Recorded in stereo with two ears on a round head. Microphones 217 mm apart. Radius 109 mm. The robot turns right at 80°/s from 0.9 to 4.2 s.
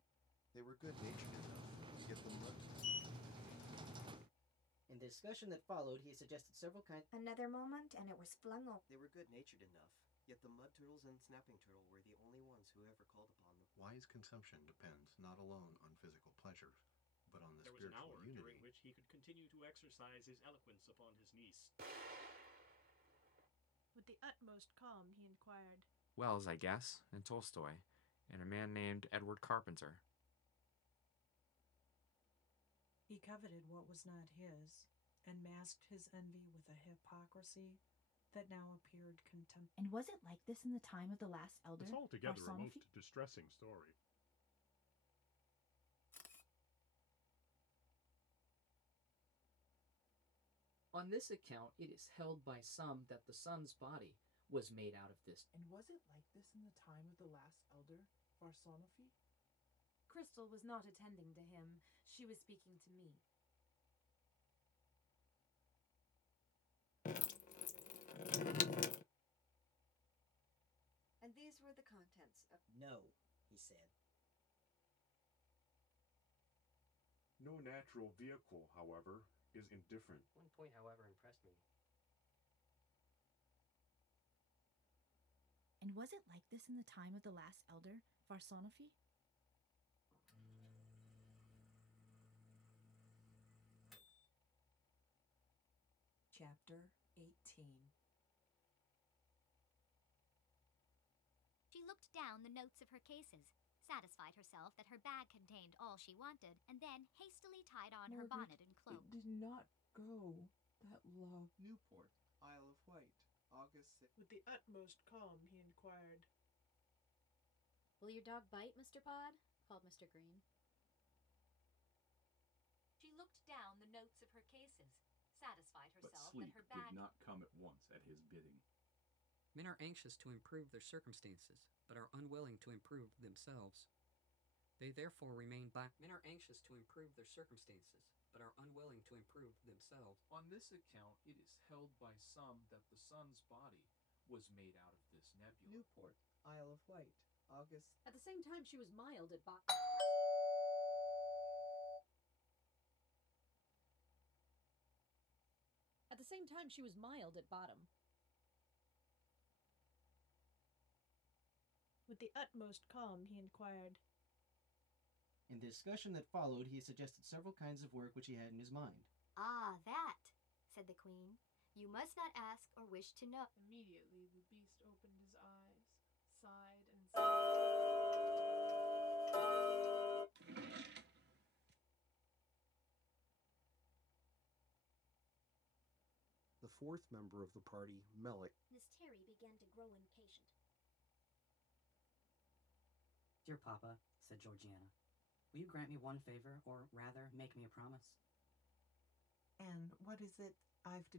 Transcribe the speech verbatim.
They were good-natured enough. You get the look? In the discussion that followed, he suggested several kinds... Another moment, and it was flung open. They were good-natured enough. Yet the mud turtles and snapping turtle were the only ones who ever called upon them. Wise consumption depends not alone on physical pleasures, but on the there spiritual unity. There was an hour unity. During which he could continue to exercise his eloquence upon his niece. With the utmost calm, he inquired, Wells, I guess, and Tolstoy, and a man named Edward Carpenter. He coveted what was not his, and masked his envy with a hypocrisy that now appeared contempt. And was it like this in the time of the last elder? It's altogether a most distressing story. On this account, it is held by some that the sun's body was made out of this. And was it like this in the time of the last elder, Varsanofi? Crystal was not attending to him. She was speaking to me. And these were the contents of... No, he said. No natural vehicle, however, is indifferent. One point, however, impressed me. And was it like this in the time of the last elder, Varsanofi? Chapter eighteen. She looked down the notes of her cases, satisfied herself that her bag contained all she wanted, and then hastily tied on Margaret, her bonnet and cloak. It did not go, that love. Newport, Isle of Wight, August sixth. With the utmost calm, he inquired, Will your dog bite, Mister Pod? Called Mister Green. She looked down the notes of her cases, satisfied herself that her bag... But sleep did not come at once at his bidding. Men are anxious to improve their circumstances, but are unwilling to improve themselves. They therefore remain back. Men are anxious to improve their circumstances, but are unwilling to improve themselves. On this account, it is held by some that the sun's body was made out of this nebula. Newport, Isle of Wight, August... At the same time, she was mild at... Bo- At the same time, she was mild at bottom. With the utmost calm, he inquired. In the discussion that followed, he suggested several kinds of work which he had in his mind. Ah, that, said the queen. You must not ask or wish to know. Immediately the beast opened his eyes, sighed, and sighed. The fourth member of the party, Melek. Miss Terry began to grow impatient. Dear Papa, said Georgiana, will you grant me one favor, or rather, make me a promise? And what is it I've to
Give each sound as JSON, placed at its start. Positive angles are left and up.
{"t": 0.5, "sound": "a man speaking", "azimuth_deg": 20, "distance_m": 1.1}
{"t": 2.8, "sound": "a sliding door", "side_deg": 55, "distance_m": 1.7}
{"t": 4.9, "sound": "a man speaking", "side_deg": -15, "distance_m": 1.5}
{"t": 7.1, "sound": "a woman speaking", "side_deg": 50, "distance_m": 1.8}
{"t": 8.9, "sound": "a man speaking", "side_deg": 55, "distance_m": 1.9}
{"t": 13.8, "sound": "a man speaking", "side_deg": 70, "distance_m": 1.3}
{"t": 17.6, "sound": "a man speaking", "side_deg": 55, "distance_m": 1.9}
{"t": 21.8, "sound": "an explosion", "side_deg": -40, "distance_m": 1.4}
{"t": 23.9, "sound": "a woman speaking", "side_deg": -55, "distance_m": 0.7}
{"t": 26.2, "sound": "a man speaking", "side_deg": 55, "distance_m": 0.8}
{"t": 33.1, "sound": "a woman speaking", "side_deg": 30, "distance_m": 2.5}
{"t": 39.8, "sound": "a woman speaking", "side_deg": 5, "distance_m": 1.1}
{"t": 41.8, "sound": "a man speaking", "side_deg": 55, "distance_m": 0.6}
{"t": 46.1, "sound": "a camera shutter", "side_deg": 10, "distance_m": 1.1}
{"t": 50.9, "sound": "a man speaking", "side_deg": -40, "distance_m": 1.0}
{"t": 55.5, "sound": "a woman speaking", "side_deg": 15, "distance_m": 2.0}
{"t": 60.1, "sound": "a woman speaking", "side_deg": 10, "distance_m": 2.0}
{"t": 67.0, "sound": "dripping", "side_deg": 35, "distance_m": 0.8}
{"t": 71.2, "sound": "a woman speaking", "side_deg": 0, "distance_m": 3.0}
{"t": 72.7, "sound": "a man speaking", "side_deg": -25, "distance_m": 1.5}
{"t": 77.4, "sound": "a man speaking", "side_deg": 40, "distance_m": 1.7}
{"t": 80.3, "sound": "a man speaking", "side_deg": 5, "distance_m": 2.0}
{"t": 85.8, "sound": "a woman speaking", "side_deg": -45, "distance_m": 0.8}
{"t": 90.1, "sound": "a microwave", "side_deg": 0, "distance_m": 1.8}
{"t": 96.3, "sound": "a woman speaking", "side_deg": 10, "distance_m": 1.8}
{"t": 101.7, "sound": "a woman speaking", "side_deg": 70, "distance_m": 0.6}
{"t": 108.1, "sound": "a woman speaking", "side_deg": 15, "distance_m": 2.5}
{"t": 111.6, "sound": "a woman speaking", "side_deg": -15, "distance_m": 1.9}
{"t": 114.2, "sound": "a woman speaking", "side_deg": 30, "distance_m": 2.5}
{"t": 118.0, "sound": "a woman speaking", "side_deg": 20, "distance_m": 1.3}
{"t": 123.0, "sound": "a woman speaking", "side_deg": 5, "distance_m": 3.5}
{"t": 126.0, "sound": "a man speaking", "side_deg": -65, "distance_m": 1.2}
{"t": 129.6, "sound": "a man speaking", "side_deg": -50, "distance_m": 0.6}
{"t": 136.0, "sound": "a man speaking", "side_deg": 25, "distance_m": 2.5}
{"t": 140.3, "sound": "a man speaking", "side_deg": 35, "distance_m": 2.0}
{"t": 145.7, "sound": "a woman speaking", "side_deg": 15, "distance_m": 2.0}
{"t": 148.1, "sound": "a woman speaking", "side_deg": 20, "distance_m": 2.5}
{"t": 149.7, "sound": "a doorbell", "side_deg": 5, "distance_m": 1.6}
{"t": 156.1, "sound": "a woman speaking", "side_deg": -20, "distance_m": 0.5}
{"t": 162.1, "sound": "a woman speaking", "side_deg": 25, "distance_m": 0.7}
{"t": 165.5, "sound": "a man speaking", "side_deg": -85, "distance_m": 1.0}
{"t": 169.4, "sound": "a woman speaking", "side_deg": 75, "distance_m": 1.2}
{"t": 173.6, "sound": "a woman speaking", "side_deg": 25, "distance_m": 3.0}
{"t": 177.1, "sound": "ticking", "side_deg": 15, "distance_m": 2.5}
{"t": 180.3, "sound": "a drawer", "side_deg": -45, "distance_m": 0.7}
{"t": 186.6, "sound": "a man speaking", "side_deg": -15, "distance_m": 0.6}
{"t": 188.7, "sound": "a woman speaking", "side_deg": 35, "distance_m": 3.0}
{"t": 193.4, "sound": "a man speaking", "side_deg": 25, "distance_m": 2.5}
{"t": 199.6, "sound": "a woman speaking", "side_deg": 10, "distance_m": 2.5}